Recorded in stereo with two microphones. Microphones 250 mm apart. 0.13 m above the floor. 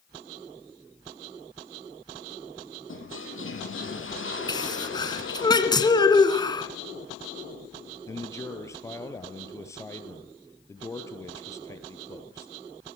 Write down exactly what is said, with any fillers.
Then the jurors filed out into a side room, the door to which was tightly closed.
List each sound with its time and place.
2.9 s a toilet flushing: 50° left (ahead or behind), 3 m
4.5 s a sneeze: 15° left (ahead or behind), 1.6 m
8.1 s a man speaking: 10° left (ahead or behind), 2.5 m